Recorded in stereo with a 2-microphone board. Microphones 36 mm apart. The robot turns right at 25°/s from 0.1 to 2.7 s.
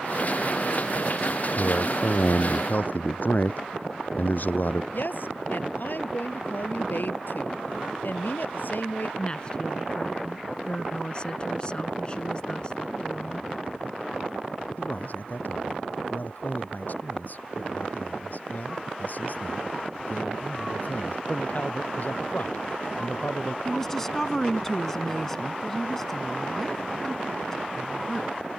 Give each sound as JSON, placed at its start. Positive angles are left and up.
{"t": 1.6, "sound": "a man speaking", "side_deg": 80}
{"t": 4.9, "sound": "a woman speaking", "side_deg": 65}
{"t": 9.2, "sound": "a woman speaking", "side_deg": 30}
{"t": 14.8, "sound": "a man speaking", "side_deg": 50}
{"t": 21.3, "sound": "a man speaking", "side_deg": 50}
{"t": 23.6, "sound": "a woman speaking", "side_deg": 10}